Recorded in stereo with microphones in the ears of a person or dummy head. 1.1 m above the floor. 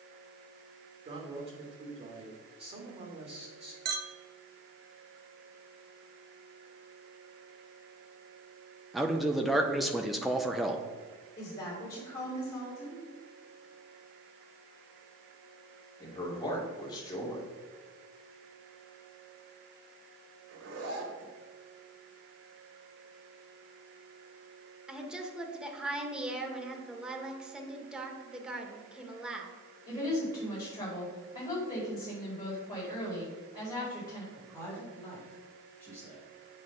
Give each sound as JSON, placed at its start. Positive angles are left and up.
{"t": 1.1, "sound": "a man speaking", "side_deg": -40, "distance_m": 2.5}
{"t": 3.9, "sound": "a clink", "side_deg": -60, "distance_m": 0.8}
{"t": 8.9, "sound": "a man speaking", "side_deg": -5, "distance_m": 0.7}
{"t": 11.4, "sound": "a woman speaking", "side_deg": 15, "distance_m": 3.5}
{"t": 16.0, "sound": "a man speaking", "side_deg": 15, "distance_m": 3.0}
{"t": 20.5, "sound": "a zipper", "side_deg": -70, "distance_m": 3.0}
{"t": 24.9, "sound": "a woman speaking", "side_deg": 0, "distance_m": 1.4}
{"t": 29.9, "sound": "a woman speaking", "side_deg": 15, "distance_m": 4.5}
{"t": 34.4, "sound": "a man speaking", "side_deg": 0, "distance_m": 4.5}